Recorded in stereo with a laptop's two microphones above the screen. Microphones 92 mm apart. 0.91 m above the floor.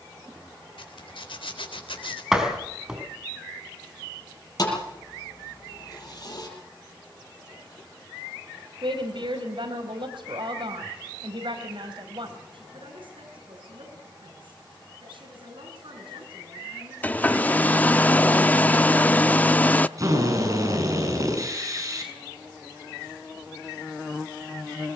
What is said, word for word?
Fade in beards and venerable looks were all gone, and he recognized at once. But I was there for to look at this, that she was a light-tongued gentleman.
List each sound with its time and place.
0.8 s a zipper: 80° left, 3.5 m
2.3 s a door slam: 5° right (ahead or behind), 5.5 m
4.6 s a thud: 50° left (ahead or behind), 7.5 m
8.8 s a woman speaking: 70° right (ahead or behind), 5 m
12.5 s a man speaking: 80° right, 9.5 m
17.0 s a hair dryer: 20° left (ahead or behind), 0.6 m
20.0 s a drill: 40° right (ahead or behind), 7 m